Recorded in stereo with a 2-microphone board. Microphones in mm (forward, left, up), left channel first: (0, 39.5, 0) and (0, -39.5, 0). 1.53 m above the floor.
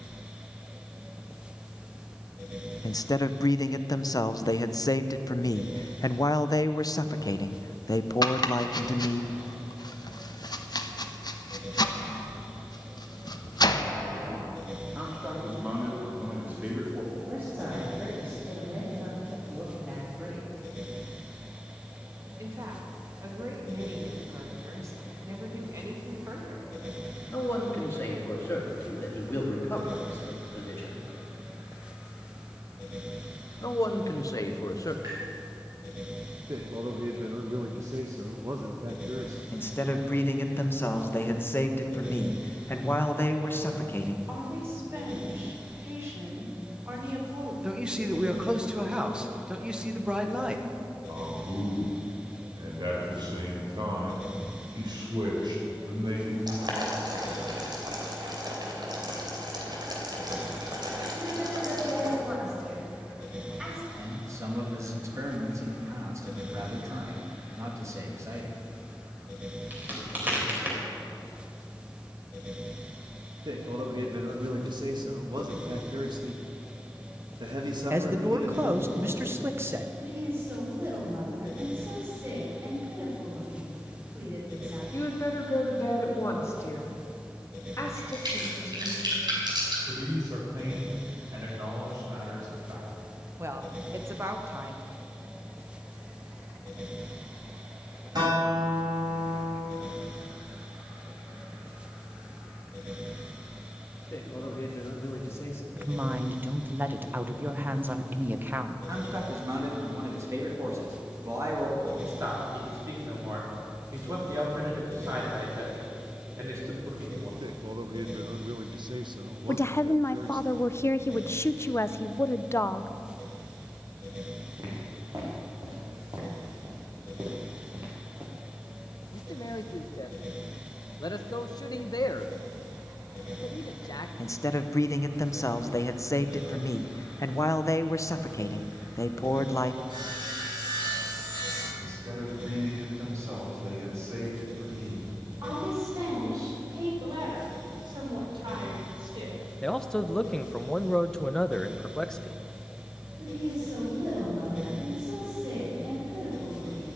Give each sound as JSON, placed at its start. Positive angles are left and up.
{"t": 2.8, "sound": "a man speaking", "side_deg": 50, "distance_m": 0.6}
{"t": 8.2, "sound": "chopping", "side_deg": 60, "distance_m": 1.0}
{"t": 14.9, "sound": "a man speaking", "side_deg": -20, "distance_m": 3.5}
{"t": 17.1, "sound": "a man speaking", "side_deg": -25, "distance_m": 3.0}
{"t": 22.4, "sound": "a woman speaking", "side_deg": -40, "distance_m": 3.0}
{"t": 27.3, "sound": "a man speaking", "side_deg": 30, "distance_m": 3.0}
{"t": 33.6, "sound": "a man speaking", "side_deg": 45, "distance_m": 1.2}
{"t": 35.0, "sound": "tapping", "side_deg": -50, "distance_m": 6.5}
{"t": 36.5, "sound": "a man speaking", "side_deg": -45, "distance_m": 1.1}
{"t": 39.5, "sound": "a man speaking", "side_deg": 30, "distance_m": 1.4}
{"t": 44.3, "sound": "a woman speaking", "side_deg": -30, "distance_m": 4.0}
{"t": 47.6, "sound": "a man speaking", "side_deg": -10, "distance_m": 1.5}
{"t": 51.1, "sound": "a man speaking", "side_deg": -70, "distance_m": 5.0}
{"t": 56.5, "sound": "boiling", "side_deg": -65, "distance_m": 3.0}
{"t": 61.1, "sound": "a woman speaking", "side_deg": -15, "distance_m": 5.5}
{"t": 63.9, "sound": "a man speaking", "side_deg": -40, "distance_m": 3.0}
{"t": 69.7, "sound": "a crack", "side_deg": -25, "distance_m": 4.0}
{"t": 73.5, "sound": "a man speaking", "side_deg": -70, "distance_m": 2.5}
{"t": 77.9, "sound": "a man speaking", "side_deg": -30, "distance_m": 1.2}
{"t": 80.0, "sound": "a woman speaking", "side_deg": -35, "distance_m": 7.0}
{"t": 84.9, "sound": "a woman speaking", "side_deg": 40, "distance_m": 2.5}
{"t": 88.0, "sound": "a crack", "side_deg": -65, "distance_m": 5.0}
{"t": 89.9, "sound": "a man speaking", "side_deg": -45, "distance_m": 6.5}
{"t": 93.4, "sound": "a woman speaking", "side_deg": -35, "distance_m": 1.4}
{"t": 98.2, "sound": "a guitar", "side_deg": -65, "distance_m": 6.5}
{"t": 104.1, "sound": "a man speaking", "side_deg": 35, "distance_m": 2.5}
{"t": 105.8, "sound": "a woman speaking", "side_deg": -25, "distance_m": 1.0}
{"t": 108.9, "sound": "a man speaking", "side_deg": -40, "distance_m": 2.5}
{"t": 112.0, "sound": "a man speaking", "side_deg": -40, "distance_m": 4.5}
{"t": 117.4, "sound": "a man speaking", "side_deg": -75, "distance_m": 1.0}
{"t": 119.5, "sound": "a woman speaking", "side_deg": 35, "distance_m": 0.5}
{"t": 124.6, "sound": "footsteps", "side_deg": -50, "distance_m": 5.0}
{"t": 129.1, "sound": "a man speaking", "side_deg": 60, "distance_m": 0.9}
{"t": 134.2, "sound": "a man speaking", "side_deg": 40, "distance_m": 0.8}
{"t": 139.9, "sound": "sawing", "side_deg": -70, "distance_m": 6.5}
{"t": 141.8, "sound": "a man speaking", "side_deg": -40, "distance_m": 5.5}
{"t": 145.4, "sound": "a woman speaking", "side_deg": -45, "distance_m": 6.5}
{"t": 147.0, "sound": "a woman speaking", "side_deg": -80, "distance_m": 5.0}
{"t": 149.6, "sound": "a man speaking", "side_deg": 10, "distance_m": 0.7}
{"t": 153.2, "sound": "a woman speaking", "side_deg": -65, "distance_m": 5.5}